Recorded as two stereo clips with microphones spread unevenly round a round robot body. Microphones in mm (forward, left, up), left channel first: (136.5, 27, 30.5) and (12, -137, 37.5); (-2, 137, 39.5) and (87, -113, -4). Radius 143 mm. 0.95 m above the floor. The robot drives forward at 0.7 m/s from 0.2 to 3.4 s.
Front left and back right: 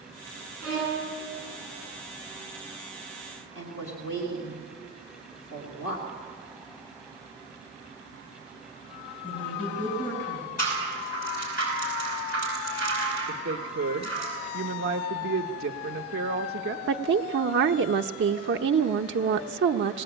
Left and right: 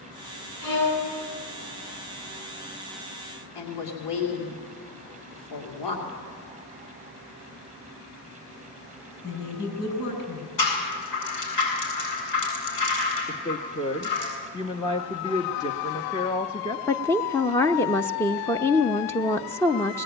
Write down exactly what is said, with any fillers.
and was waiting for what? Then they did good work here. If they could, human life would be a different affair altogether. But think how hard it must be for anyone to want so much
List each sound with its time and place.
0.6 s a violin: 130° left, 9 m
3.5 s a woman speaking: 130° left, 2.5 m
9.2 s a woman speaking: 100° left, 9 m
10.6 s a rattle: 115° left, 8.5 m
13.3 s a woman speaking: 170° right, 0.8 m
16.9 s a woman speaking: 165° right, 0.7 m